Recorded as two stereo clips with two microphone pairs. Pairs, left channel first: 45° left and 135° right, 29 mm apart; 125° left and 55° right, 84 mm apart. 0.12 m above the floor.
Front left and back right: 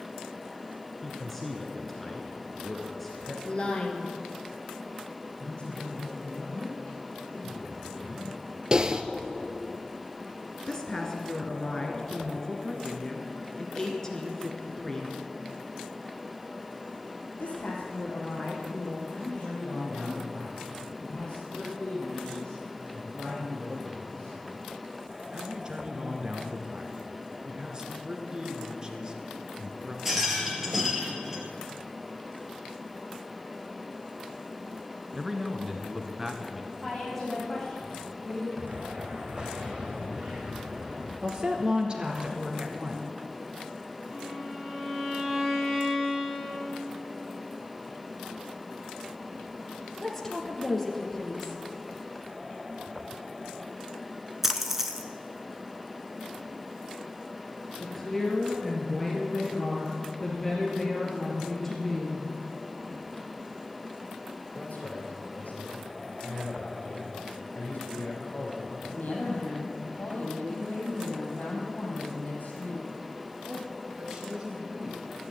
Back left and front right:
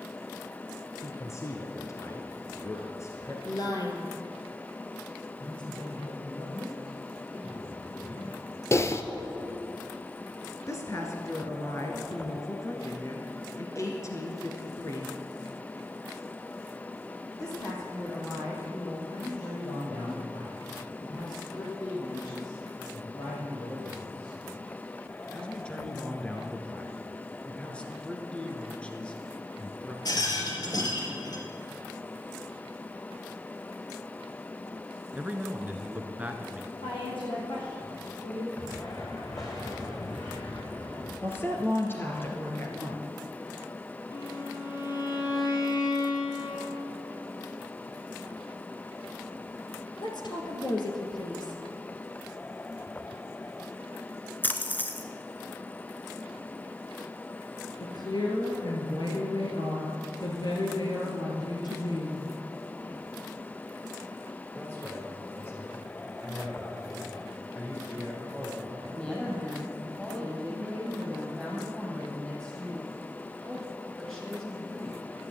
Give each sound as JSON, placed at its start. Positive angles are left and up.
{"t": 1.0, "sound": "a man speaking", "azimuth_deg": 135, "distance_m": 1.4}
{"t": 3.5, "sound": "a woman speaking", "azimuth_deg": 95, "distance_m": 2.5}
{"t": 5.4, "sound": "a man speaking", "azimuth_deg": 100, "distance_m": 5.0}
{"t": 8.7, "sound": "typing on a keyboard", "azimuth_deg": 175, "distance_m": 0.7}
{"t": 10.7, "sound": "a woman speaking", "azimuth_deg": 110, "distance_m": 1.6}
{"t": 17.4, "sound": "a woman speaking", "azimuth_deg": 80, "distance_m": 3.5}
{"t": 19.1, "sound": "a man speaking", "azimuth_deg": 100, "distance_m": 4.5}
{"t": 25.3, "sound": "a man speaking", "azimuth_deg": -165, "distance_m": 1.6}
{"t": 30.1, "sound": "a rattle", "azimuth_deg": 150, "distance_m": 3.0}
{"t": 35.1, "sound": "a man speaking", "azimuth_deg": -95, "distance_m": 1.1}
{"t": 36.7, "sound": "a woman speaking", "azimuth_deg": 135, "distance_m": 6.5}
{"t": 38.5, "sound": "an explosion", "azimuth_deg": 170, "distance_m": 3.0}
{"t": 41.2, "sound": "a woman speaking", "azimuth_deg": 180, "distance_m": 2.5}
{"t": 44.1, "sound": "a violin", "azimuth_deg": 155, "distance_m": 3.0}
{"t": 50.0, "sound": "a woman speaking", "azimuth_deg": 130, "distance_m": 2.5}
{"t": 54.4, "sound": "a splash", "azimuth_deg": 165, "distance_m": 1.1}
{"t": 57.8, "sound": "a woman speaking", "azimuth_deg": 130, "distance_m": 2.5}
{"t": 64.5, "sound": "a man speaking", "azimuth_deg": 60, "distance_m": 5.5}
{"t": 68.9, "sound": "a woman speaking", "azimuth_deg": 50, "distance_m": 4.5}
{"t": 73.4, "sound": "a woman speaking", "azimuth_deg": -160, "distance_m": 1.8}